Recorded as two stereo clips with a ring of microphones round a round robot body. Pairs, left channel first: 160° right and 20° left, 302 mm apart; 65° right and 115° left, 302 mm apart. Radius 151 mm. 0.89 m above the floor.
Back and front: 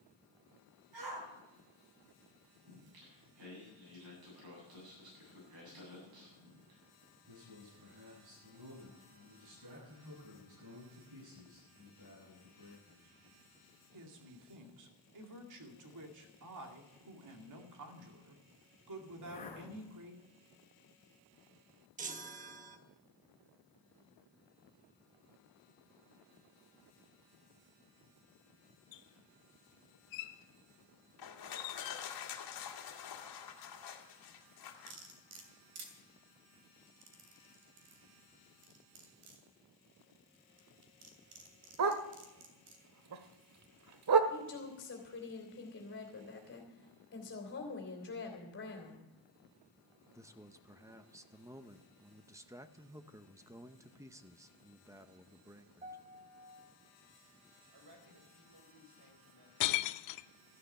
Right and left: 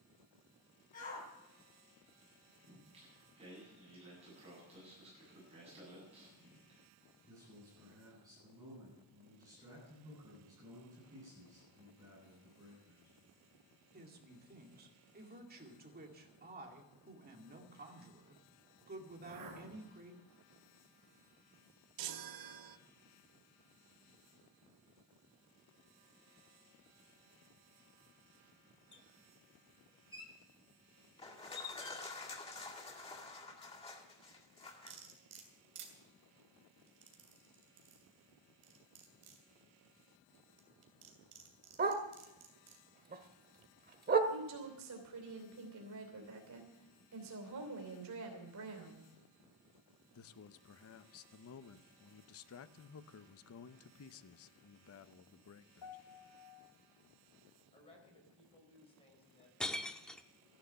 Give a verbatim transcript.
Hej, jag gillar inte att prata så ska jag sjunga istället. This was perhaps a moment when the distracted hooker was going to pieces in the battle of the breakers. Is, methinks, a virtue to which I, who am no conjurer, could without any pre so pretty in pink and red, Rebecca, and so homely in drab and brown. This was perhaps the moment when the distracted hooker was going to pieces in the battle of the breakers.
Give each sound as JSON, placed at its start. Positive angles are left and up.
{"t": 0.9, "sound": "a shout", "azimuth_deg": -5, "distance_m": 8.0}
{"t": 2.7, "sound": "singing", "azimuth_deg": 40, "distance_m": 8.5}
{"t": 7.2, "sound": "a man speaking", "azimuth_deg": 35, "distance_m": 9.5}
{"t": 13.9, "sound": "a woman speaking", "azimuth_deg": 50, "distance_m": 2.5}
{"t": 19.1, "sound": "a whoosh", "azimuth_deg": 135, "distance_m": 2.5}
{"t": 22.0, "sound": "a chime", "azimuth_deg": 90, "distance_m": 1.0}
{"t": 28.9, "sound": "a squeak", "azimuth_deg": -145, "distance_m": 1.0}
{"t": 31.2, "sound": "crushing", "azimuth_deg": -140, "distance_m": 2.0}
{"t": 34.9, "sound": "cutlery clinking", "azimuth_deg": 65, "distance_m": 2.5}
{"t": 41.8, "sound": "a dog barking", "azimuth_deg": 50, "distance_m": 1.0}
{"t": 44.3, "sound": "a woman speaking", "azimuth_deg": 150, "distance_m": 3.0}
{"t": 50.1, "sound": "a man speaking", "azimuth_deg": -55, "distance_m": 0.7}
{"t": 55.8, "sound": "a piano", "azimuth_deg": -40, "distance_m": 1.9}
{"t": 57.7, "sound": "a woman speaking", "azimuth_deg": 5, "distance_m": 4.5}
{"t": 59.6, "sound": "breaking glass", "azimuth_deg": -155, "distance_m": 0.6}